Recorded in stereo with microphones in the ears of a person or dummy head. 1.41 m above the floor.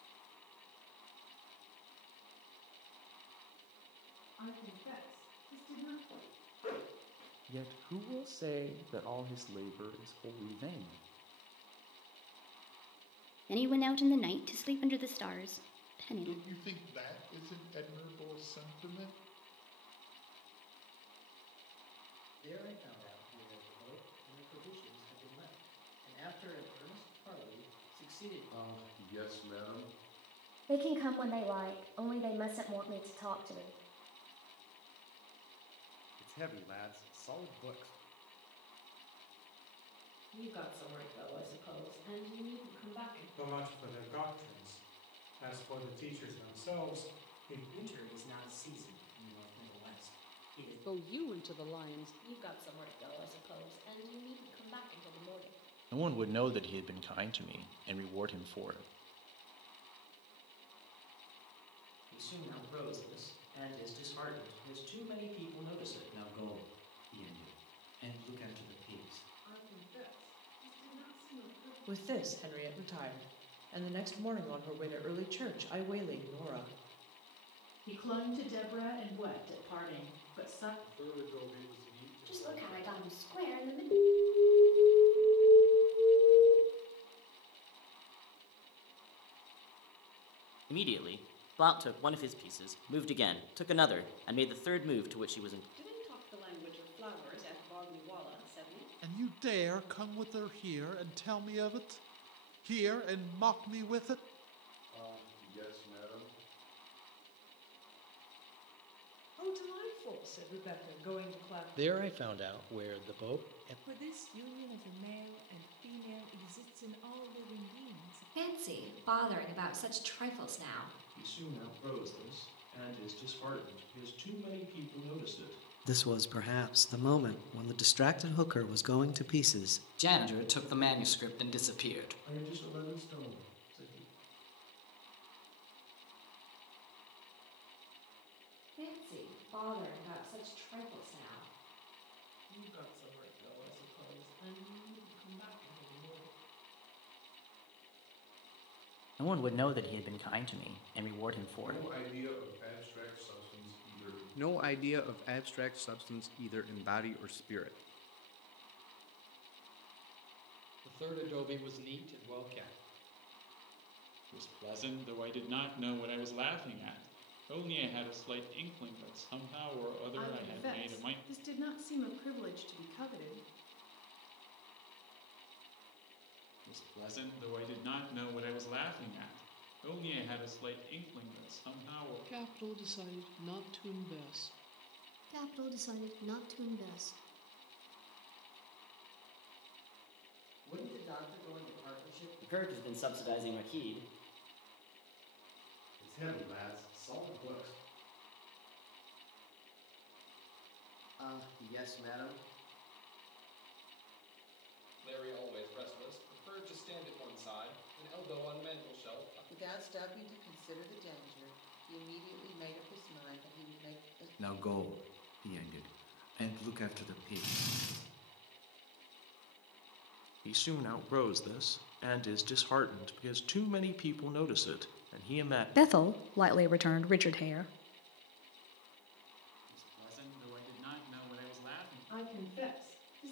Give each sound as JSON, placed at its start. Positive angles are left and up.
{"t": 4.4, "sound": "a woman speaking", "side_deg": 85, "distance_m": 3.0}
{"t": 6.1, "sound": "a zipper", "side_deg": 35, "distance_m": 2.0}
{"t": 7.5, "sound": "a woman speaking", "side_deg": -20, "distance_m": 0.8}
{"t": 13.5, "sound": "a woman speaking", "side_deg": 5, "distance_m": 0.8}
{"t": 16.2, "sound": "a man speaking", "side_deg": 25, "distance_m": 1.9}
{"t": 22.4, "sound": "a man speaking", "side_deg": 15, "distance_m": 8.5}
{"t": 28.5, "sound": "a man speaking", "side_deg": 75, "distance_m": 2.0}
{"t": 30.7, "sound": "a woman speaking", "side_deg": -10, "distance_m": 1.3}
{"t": 36.2, "sound": "a man speaking", "side_deg": 40, "distance_m": 1.0}
{"t": 40.3, "sound": "a woman speaking", "side_deg": 10, "distance_m": 7.0}
{"t": 43.4, "sound": "a man speaking", "side_deg": 60, "distance_m": 3.5}
{"t": 47.7, "sound": "a man speaking", "side_deg": 65, "distance_m": 5.5}
{"t": 50.9, "sound": "a woman speaking", "side_deg": 20, "distance_m": 0.6}
{"t": 52.2, "sound": "a woman speaking", "side_deg": 20, "distance_m": 2.5}
{"t": 55.9, "sound": "a man speaking", "side_deg": -30, "distance_m": 0.6}
{"t": 62.1, "sound": "a woman speaking", "side_deg": 85, "distance_m": 5.5}
{"t": 66.1, "sound": "a man speaking", "side_deg": 60, "distance_m": 3.0}
{"t": 69.4, "sound": "a woman speaking", "side_deg": 75, "distance_m": 4.5}
{"t": 71.9, "sound": "a woman speaking", "side_deg": -20, "distance_m": 2.0}
{"t": 77.9, "sound": "a woman speaking", "side_deg": 70, "distance_m": 3.0}
{"t": 80.8, "sound": "a man speaking", "side_deg": 65, "distance_m": 5.0}
{"t": 82.2, "sound": "a woman speaking", "side_deg": 20, "distance_m": 7.0}
{"t": 83.9, "sound": "an alarm", "side_deg": 35, "distance_m": 3.0}
{"t": 90.7, "sound": "a man speaking", "side_deg": 65, "distance_m": 0.7}
{"t": 95.8, "sound": "a woman speaking", "side_deg": -10, "distance_m": 3.5}
{"t": 99.0, "sound": "a man speaking", "side_deg": -65, "distance_m": 0.5}
{"t": 104.9, "sound": "a man speaking", "side_deg": 15, "distance_m": 7.5}
{"t": 109.4, "sound": "a woman speaking", "side_deg": 25, "distance_m": 2.5}
{"t": 111.8, "sound": "a man speaking", "side_deg": -35, "distance_m": 0.6}
{"t": 113.9, "sound": "a woman speaking", "side_deg": -65, "distance_m": 0.9}
{"t": 118.3, "sound": "a woman speaking", "side_deg": -80, "distance_m": 2.5}
{"t": 121.2, "sound": "a woman speaking", "side_deg": 45, "distance_m": 7.5}
{"t": 125.8, "sound": "a man speaking", "side_deg": 85, "distance_m": 0.7}
{"t": 130.0, "sound": "a man speaking", "side_deg": 80, "distance_m": 1.1}
{"t": 132.2, "sound": "a man speaking", "side_deg": 60, "distance_m": 7.0}
{"t": 138.8, "sound": "a woman speaking", "side_deg": -20, "distance_m": 3.5}
{"t": 142.5, "sound": "a woman speaking", "side_deg": 45, "distance_m": 8.5}
{"t": 149.2, "sound": "a man speaking", "side_deg": 20, "distance_m": 0.7}
{"t": 151.6, "sound": "a man speaking", "side_deg": 55, "distance_m": 4.5}
{"t": 154.3, "sound": "a man speaking", "side_deg": 60, "distance_m": 0.5}
{"t": 160.8, "sound": "a man speaking", "side_deg": -40, "distance_m": 2.0}
{"t": 164.3, "sound": "a man speaking", "side_deg": -35, "distance_m": 1.6}
{"t": 170.2, "sound": "a woman speaking", "side_deg": 65, "distance_m": 2.5}
{"t": 176.7, "sound": "a man speaking", "side_deg": 65, "distance_m": 2.5}
{"t": 182.3, "sound": "a woman speaking", "side_deg": -10, "distance_m": 0.9}
{"t": 185.3, "sound": "a woman speaking", "side_deg": -65, "distance_m": 1.2}
{"t": 190.7, "sound": "a man speaking", "side_deg": 20, "distance_m": 8.5}
{"t": 192.4, "sound": "a man speaking", "side_deg": 35, "distance_m": 1.4}
{"t": 196.0, "sound": "a man speaking", "side_deg": 50, "distance_m": 5.0}
{"t": 201.2, "sound": "a man speaking", "side_deg": 85, "distance_m": 2.0}
{"t": 205.0, "sound": "a man speaking", "side_deg": 5, "distance_m": 7.0}
{"t": 209.5, "sound": "a woman speaking", "side_deg": 25, "distance_m": 2.0}
{"t": 214.4, "sound": "a man speaking", "side_deg": 75, "distance_m": 1.2}
{"t": 217.3, "sound": "a drill", "side_deg": 5, "distance_m": 8.0}
{"t": 220.4, "sound": "a woman speaking", "side_deg": 75, "distance_m": 0.8}
{"t": 225.8, "sound": "a woman speaking", "side_deg": 60, "distance_m": 0.5}
{"t": 229.7, "sound": "a man speaking", "side_deg": -85, "distance_m": 2.0}
{"t": 232.1, "sound": "a woman speaking", "side_deg": 35, "distance_m": 8.0}